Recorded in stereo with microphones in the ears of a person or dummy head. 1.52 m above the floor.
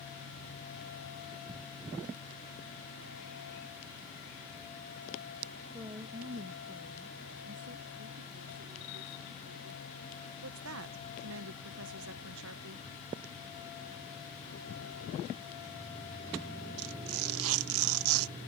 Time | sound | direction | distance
5.7 | a woman speaking | 20° right (ahead or behind) | ?
10.4 | a woman speaking | 65° right (ahead or behind) | ?
16.8 | tearing paper | 80° right | ?